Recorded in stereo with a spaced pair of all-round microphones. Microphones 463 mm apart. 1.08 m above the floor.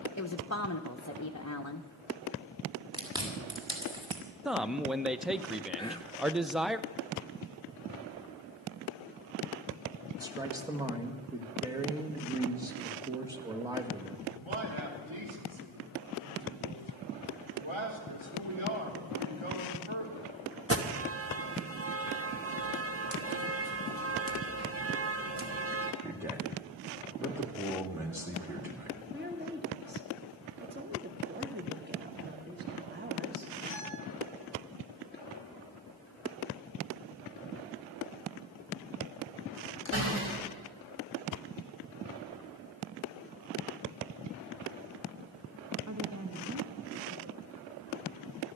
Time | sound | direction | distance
0.1 | a woman speaking | 35° left (ahead or behind) | 0.8 m
2.9 | chewing | 10° right (ahead or behind) | 3 m
4.5 | a man speaking | centre (ahead or behind) | 0.6 m
5.8 | whispering | 10° left (ahead or behind) | 1.5 m
10.2 | a man speaking | 5° right (ahead or behind) | 1.8 m
14.3 | a man speaking | 75° right (ahead or behind) | 3.5 m
20.7 | an alarm | 30° right (ahead or behind) | 1.4 m
26.0 | a man speaking | 5° right (ahead or behind) | 1.9 m
29.1 | a woman speaking | 20° right (ahead or behind) | 2.0 m
33.7 | a guitar | 45° right (ahead or behind) | 8 m
39.9 | a door slam | 25° right (ahead or behind) | 4.5 m
45.9 | a woman speaking | 35° right (ahead or behind) | 1.2 m